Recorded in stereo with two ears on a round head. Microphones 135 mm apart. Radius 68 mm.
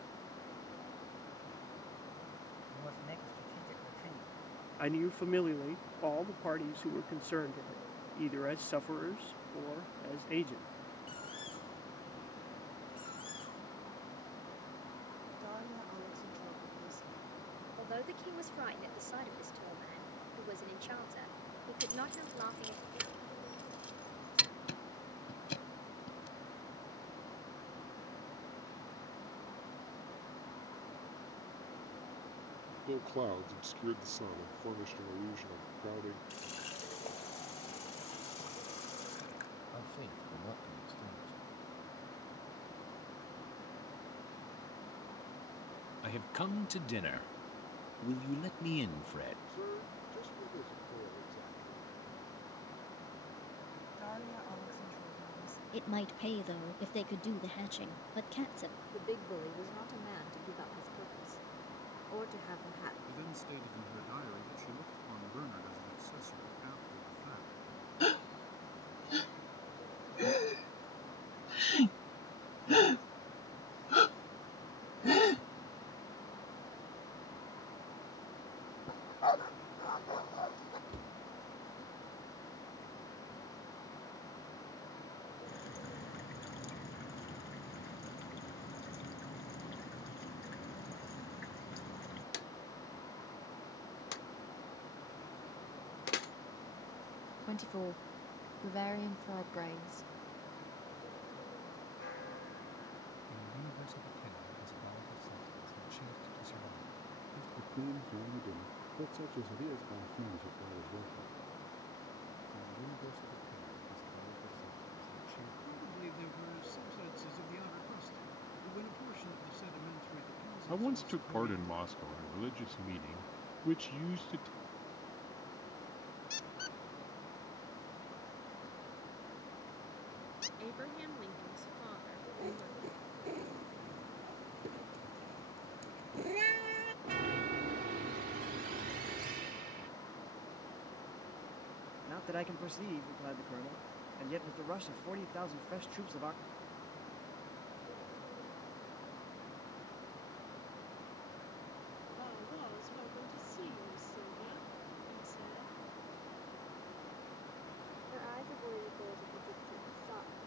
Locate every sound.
2.7 s a man speaking: 20° left (ahead or behind)
4.8 s a man speaking: 10° left (ahead or behind)
11.1 s a bird: 35° left (ahead or behind)
15.3 s a woman speaking: 30° right (ahead or behind)
17.8 s a man speaking: 55° right (ahead or behind)
21.8 s keys jangling: 10° right (ahead or behind)
24.7 s ticking: 75° left (ahead or behind)
32.9 s a man speaking: 45° right (ahead or behind)
36.3 s a running tap: 40° left (ahead or behind)
39.7 s a man speaking: 35° left (ahead or behind)
46.0 s a man speaking: 40° left (ahead or behind)
49.5 s a man speaking: 70° left (ahead or behind)
53.9 s a woman speaking: 15° left (ahead or behind)
55.7 s a woman speaking: 40° left (ahead or behind)
58.9 s a woman speaking: 25° left (ahead or behind)
63.1 s a man speaking: 20° right (ahead or behind)
68.0 s a gasp: 40° left (ahead or behind)
78.9 s a dog barking: 35° left (ahead or behind)
80.9 s a cupboard door: 30° right (ahead or behind)
85.5 s dripping: 80° left
92.3 s a drawer: 75° left (ahead or behind)
97.5 s a woman speaking: 20° left (ahead or behind)
102.0 s a bell: 80° left
103.3 s a man speaking: 80° left
107.3 s a man speaking: 40° right (ahead or behind)
112.5 s a man speaking: 80° left
115.7 s a man speaking: 65° left (ahead or behind)
120.7 s a man speaking: 5° left (ahead or behind)
126.3 s a squeak: 65° left (ahead or behind)
130.6 s a woman speaking: 5° right (ahead or behind)
132.4 s a cat meowing: 45° right (ahead or behind)
137.0 s a chime: 60° right (ahead or behind)
142.1 s a man speaking: 10° right (ahead or behind)
152.2 s a woman speaking: 40° left (ahead or behind)
158.1 s a woman speaking: 15° right (ahead or behind)